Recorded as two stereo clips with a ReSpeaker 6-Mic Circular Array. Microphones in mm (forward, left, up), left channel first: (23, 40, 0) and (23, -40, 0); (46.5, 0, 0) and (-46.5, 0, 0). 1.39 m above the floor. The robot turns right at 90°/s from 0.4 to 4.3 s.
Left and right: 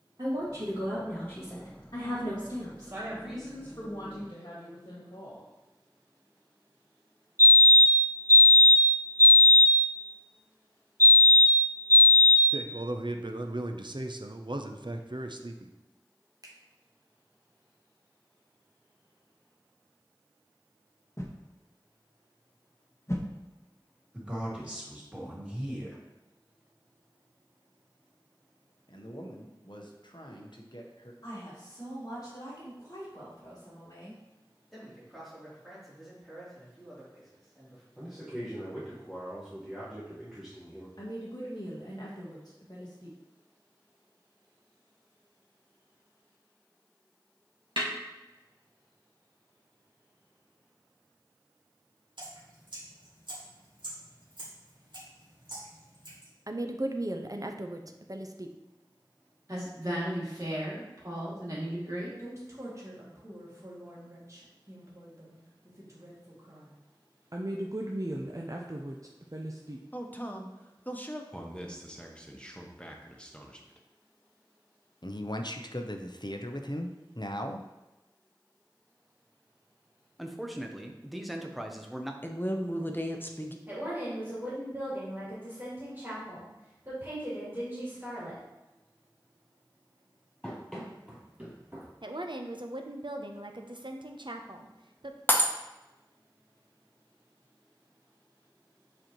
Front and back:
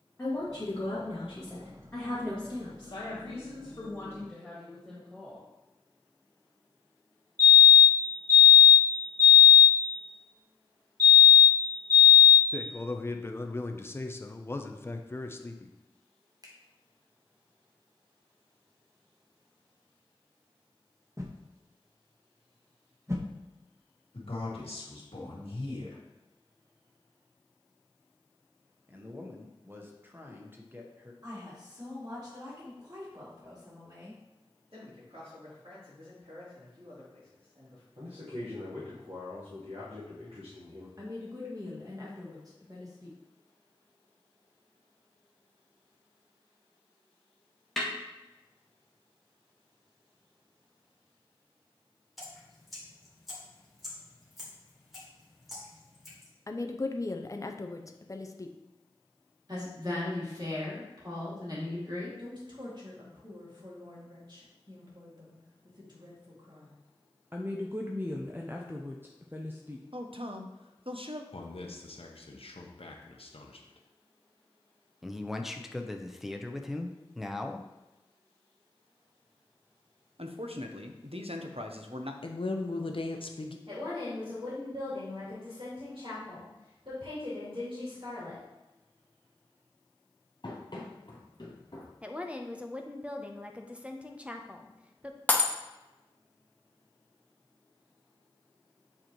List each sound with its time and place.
0.2 s a woman speaking: 70° right, 2 m; by 2.9 s 155° left, 2 m
2.9 s a woman speaking: 35° right, 1.6 m; by 5.5 s 95° left, 1.6 m
7.4 s a fire alarm: 135° right, 2 m
12.5 s a man speaking: 65° right, 0.5 m
16.4 s a finger snap: 130° right, 1.1 m
21.2 s a whoosh: 130° left, 0.7 m
24.1 s a man speaking: 15° right, 2.0 m
28.9 s a man speaking: 110° left, 1.0 m
31.2 s a woman speaking: 130° left, 3 m
34.7 s a man speaking: straight behind, 3 m
38.0 s a man speaking: straight behind, 1.4 m
41.0 s a woman speaking: 125° left, 1.3 m
47.8 s a snare drum: 90° right, 1.5 m
52.2 s dripping: 90° right, 2 m
56.5 s a woman speaking: 50° right, 0.6 m
59.5 s a woman speaking: 135° right, 2.5 m
62.2 s a woman speaking: 140° right, 2 m
67.3 s a woman speaking: 120° right, 0.5 m
69.9 s a man speaking: 160° left, 0.5 m
71.3 s a man speaking: 10° left, 0.8 m
75.0 s a man speaking: 95° left, 0.5 m
80.2 s a man speaking: straight behind, 0.7 m
82.2 s a woman speaking: 25° left, 0.7 m
83.7 s a woman speaking: 155° right, 2.5 m
90.4 s running footsteps: 10° left, 2 m; by 91.9 s 40° right, 2 m
92.0 s a woman speaking: 105° right, 0.6 m
95.3 s breaking glass: 55° left, 0.7 m